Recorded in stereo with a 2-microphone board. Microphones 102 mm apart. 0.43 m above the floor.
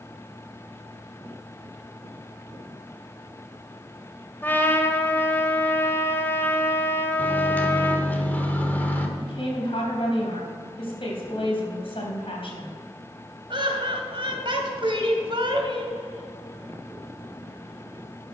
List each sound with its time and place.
4.4 s a trumpet: 20° left (ahead or behind), 1.1 m
7.2 s a microwave: 15° left (ahead or behind), 1.1 m
9.2 s a woman speaking: 60° left (ahead or behind), 3 m
13.5 s laughter: 55° right (ahead or behind), 1.9 m